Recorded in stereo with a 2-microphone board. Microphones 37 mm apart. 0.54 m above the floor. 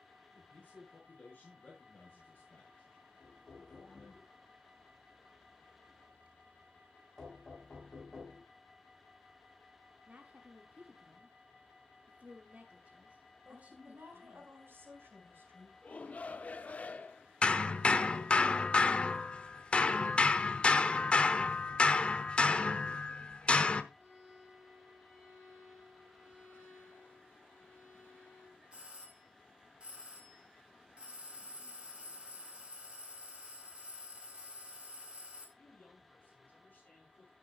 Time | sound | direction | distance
0.3 | a man speaking | 35° left (ahead or behind) | 6 m
3.2 | knocking | 15° left (ahead or behind) | 3.5 m
10.1 | a woman speaking | 40° right (ahead or behind) | 1.2 m
13.4 | a woman speaking | 75° right (ahead or behind) | 4.5 m
15.8 | a shout | 40° left (ahead or behind) | 0.9 m
17.4 | hammering | 30° left (ahead or behind) | 0.8 m
23.9 | a violin | 45° left (ahead or behind) | 8 m
28.7 | a doorbell | 30° right (ahead or behind) | 2.5 m
35.6 | a man speaking | 45° left (ahead or behind) | 7 m